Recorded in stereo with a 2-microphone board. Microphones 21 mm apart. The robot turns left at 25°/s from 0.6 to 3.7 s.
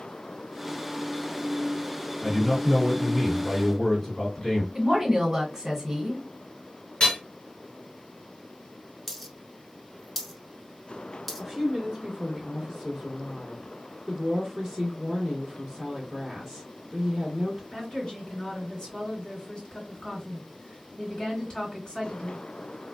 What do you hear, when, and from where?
2.2 s a man speaking: centre (ahead or behind), 1.8 m; by 4.6 s 15° left (ahead or behind), 1.8 m
4.7 s a woman speaking: 25° right (ahead or behind), 1.3 m
7.0 s hammering: 50° left (ahead or behind), 1.3 m
9.1 s a dropped coin: 10° left (ahead or behind), 0.7 m
11.4 s a woman speaking: 15° right (ahead or behind), 1.6 m
17.7 s a woman speaking: 35° left (ahead or behind), 2.0 m